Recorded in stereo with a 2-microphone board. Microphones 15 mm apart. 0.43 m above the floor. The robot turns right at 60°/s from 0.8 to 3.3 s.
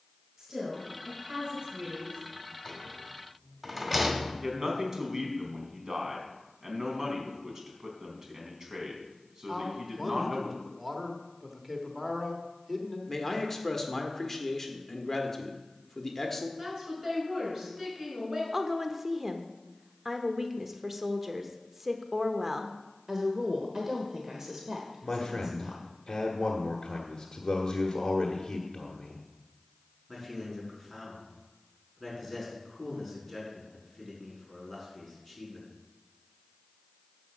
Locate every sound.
0.4 s a woman speaking: 170° right, 5 m; by 2.2 s 85° right, 5 m
2.6 s a rattle: 20° left (ahead or behind), 1.7 m; by 4.5 s 15° right (ahead or behind), 1.7 m
4.4 s a man speaking: 25° right (ahead or behind), 3 m
9.5 s a man speaking: 15° right (ahead or behind), 1.6 m
13.1 s a man speaking: 15° left (ahead or behind), 1.3 m
16.6 s a woman speaking: 15° right (ahead or behind), 5.5 m
18.5 s a woman speaking: 20° right (ahead or behind), 0.9 m
23.1 s a woman speaking: 25° right (ahead or behind), 1.2 m
25.0 s a man speaking: 30° left (ahead or behind), 1.2 m
30.1 s a man speaking: centre (ahead or behind), 5.5 m